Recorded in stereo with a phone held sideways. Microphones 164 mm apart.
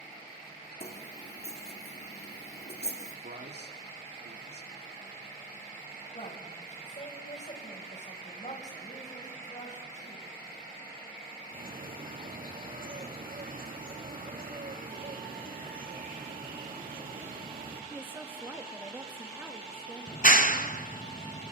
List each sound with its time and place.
0.8 s keys jangling: 90° left, 1.9 m
3.2 s a man speaking: 85° right, 2.5 m
6.1 s a woman speaking: 50° left (ahead or behind), 5 m
11.5 s a bird: 60° right (ahead or behind), 3 m
17.9 s a woman speaking: 15° right (ahead or behind), 2.0 m
20.1 s a clap: 55° left (ahead or behind), 0.9 m